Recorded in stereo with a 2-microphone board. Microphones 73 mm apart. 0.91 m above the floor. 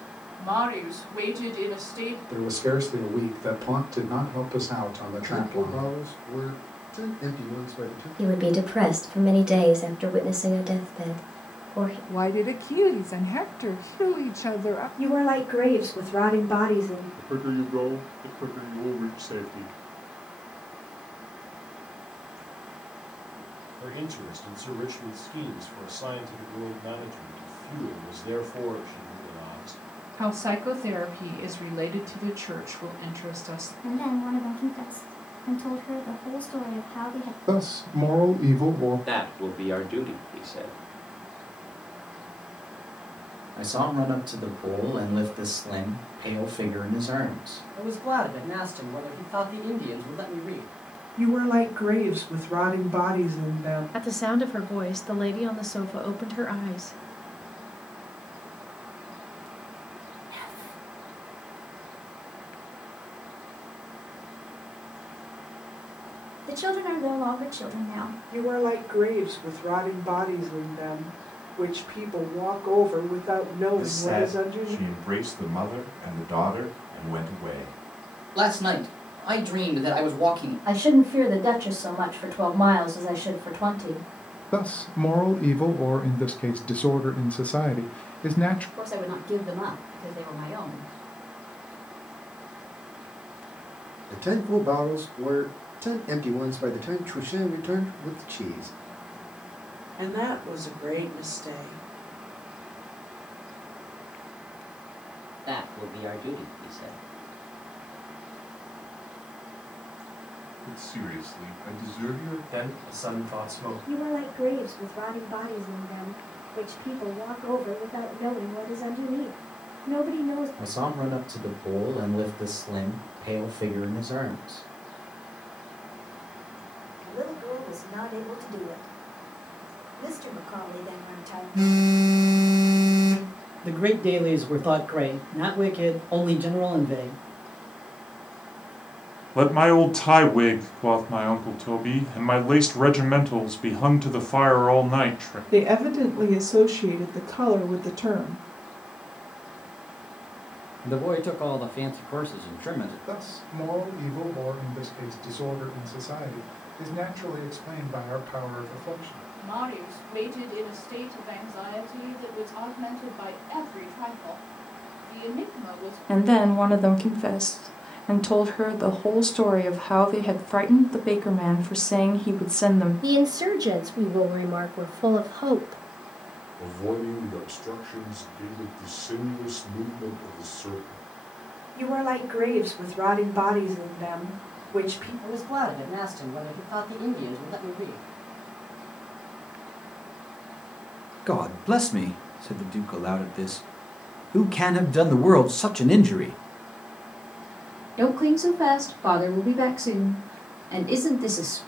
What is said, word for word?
Marius waited in a state. There was scarcely a week that Pont did not help us out on the trap line. Were ten empty ones by the two. He would be depressed for many days after witnessing a deathbed. Or why did Achilles and Hector kill each other up? You are like graves with rotting bodies in. The quicker you go, the quicker you will reach safety. Her interest in Sir Richard's schemes for a scientific world management of fuel was therefore, she realized. How psychotherapy is related to the church will interest us. And then one of them confessed and told her the whole story of how they had... Thus, moral evil will... That will be our duty, he said. I saw him run up to the pool and lift the slim, pale figure in his arms. I was glad of it and asked him whether he thought the Indians would let me read. You were like graves with rotting bodies in them. At the sound of her voice, the lady on the sofa opened her eyes. The children are no longer children now. You are like graves with rotting bodies in them, which people walk over without knowing what is underneath. She embraced the mother and the daughter and went away. Last night, I dreamed that I was walking. I shouldn't fear the Duchess so much for twelve miles as I should for twenty. Thus, moral evil, or in this case disorder in society, is natural. Of course I would not give them up, because they were my own. The ten full bottles were ten empty ones by the time Truchen returned with the cheese. And that was a great mistake. That will be our duty, he said. But seriously, I deserve you? Then a sudden thought smote. You are like graves with rotting bodies in them, which people walk over without knowing what is underneath. Nobody knows. I saw him run up to the pool and lift the slim, pale figure in his arms. The little girl was not able to do it. Mister Macaulay then went out. The great dailies were thought great, not wicked, only general and vague. Let my old tie wig, quoth my Uncle Toby, and my laced regimentals be hung to the fire all night. They evidently associated the color with the term. The boy took all the fancy courses in trimmed. Thus, moral evil, or in this case disorder in society, is naturally explained by our power of reflection. Marius waited in a state of anxiety that was augmented by every trifle. The enigma was... And then one of them confessed, and told her the whole story of how they had frightened the baker man for saying he would send them. The insurgents, we will remark, were full of hope. Avoiding the obstructions gave it the sinuous movement of a serpent. You are like graves with rotting bodies in them, which people... I was glad of it and asked him whether he thought the Indians would let me read. God bless me, said the Duke aloud at this. Who can have done the world such an injury? Don't cling so fast. Father will be back soon. And isn't this a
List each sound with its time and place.
0.4 s a woman speaking: 50° right (ahead or behind), 3 m
2.3 s a man speaking: 50° right (ahead or behind), 3 m
5.1 s a man speaking: 35° left (ahead or behind), 1.1 m
8.2 s a woman speaking: 10° right (ahead or behind), 1.6 m
12.1 s a woman speaking: 40° left (ahead or behind), 0.6 m
15.0 s a woman speaking: 30° left (ahead or behind), 1.2 m
17.2 s a man speaking: 60° right (ahead or behind), 0.9 m
23.8 s a man speaking: 60° right (ahead or behind), 3 m
30.2 s a woman speaking: 40° right (ahead or behind), 1.4 m
33.8 s a woman speaking: 20° left (ahead or behind), 1.1 m
37.5 s a man speaking: 60° right (ahead or behind), 1.4 m
39.1 s a man speaking: centre (ahead or behind), 1.5 m
43.6 s a man speaking: 80° right, 1.8 m
47.8 s a man speaking: 25° right (ahead or behind), 1.8 m
51.2 s a woman speaking: 30° right (ahead or behind), 1.8 m
53.9 s a woman speaking: 5° left (ahead or behind), 0.6 m
60.3 s whispering: 75° right (ahead or behind), 1.7 m
66.5 s a woman speaking: 45° right (ahead or behind), 1.5 m
68.3 s a woman speaking: 75° right (ahead or behind), 2 m
73.8 s a man speaking: 65° right (ahead or behind), 3 m
78.3 s a man speaking: 70° right (ahead or behind), 2.5 m
80.7 s a woman speaking: 50° right (ahead or behind), 1.8 m
84.5 s a man speaking: 20° left (ahead or behind), 0.6 m
88.8 s a woman speaking: 30° right (ahead or behind), 1.2 m
94.1 s a man speaking: 30° right (ahead or behind), 1.5 m
100.0 s a woman speaking: 55° right (ahead or behind), 3 m
105.5 s a man speaking: 65° right (ahead or behind), 3 m
110.7 s a man speaking: 15° left (ahead or behind), 1.9 m
112.5 s a man speaking: 40° right (ahead or behind), 1.5 m
113.9 s a woman speaking: 40° right (ahead or behind), 2.5 m
120.6 s a man speaking: 65° right (ahead or behind), 1.9 m
127.1 s a woman speaking: 60° right (ahead or behind), 3 m
131.5 s a phone buzzing: 70° right (ahead or behind), 2.5 m
133.6 s a man speaking: 20° right (ahead or behind), 1.2 m
139.3 s a man speaking: 10° left (ahead or behind), 0.8 m
145.5 s a woman speaking: 50° right (ahead or behind), 1.3 m
150.8 s a man speaking: 25° left (ahead or behind), 0.7 m
153.1 s a man speaking: 50° right (ahead or behind), 2.5 m
159.4 s a woman speaking: 40° right (ahead or behind), 2 m
166.1 s a woman speaking: 10° left (ahead or behind), 0.7 m
173.0 s a woman speaking: 60° right (ahead or behind), 0.7 m
176.6 s a man speaking: 5° left (ahead or behind), 2.5 m
181.8 s a woman speaking: 30° right (ahead or behind), 2.5 m
185.2 s a man speaking: 55° right (ahead or behind), 3.5 m
191.3 s a man speaking: 5° left (ahead or behind), 0.8 m
198.0 s a woman speaking: 40° right (ahead or behind), 2 m